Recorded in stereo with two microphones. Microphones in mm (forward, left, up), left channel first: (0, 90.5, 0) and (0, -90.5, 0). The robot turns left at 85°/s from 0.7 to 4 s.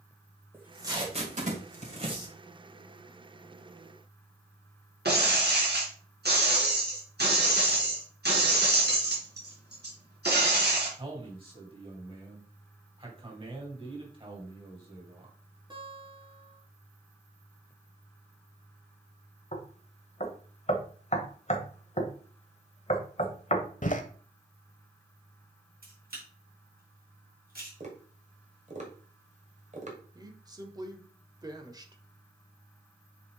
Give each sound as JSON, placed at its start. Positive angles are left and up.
{"t": 0.5, "sound": "tape being pulled", "side_deg": -10, "distance_m": 2.0}
{"t": 5.0, "sound": "breaking glass", "side_deg": -70, "distance_m": 2.5}
{"t": 11.0, "sound": "a man speaking", "side_deg": -30, "distance_m": 3.0}
{"t": 15.7, "sound": "a guitar", "side_deg": -25, "distance_m": 2.0}
{"t": 19.5, "sound": "knocking", "side_deg": 40, "distance_m": 1.0}
{"t": 23.8, "sound": "a door slam", "side_deg": 45, "distance_m": 0.8}
{"t": 25.8, "sound": "a camera shutter", "side_deg": -55, "distance_m": 3.5}
{"t": 27.8, "sound": "tapping", "side_deg": -45, "distance_m": 1.7}
{"t": 30.1, "sound": "a woman speaking", "side_deg": -20, "distance_m": 1.0}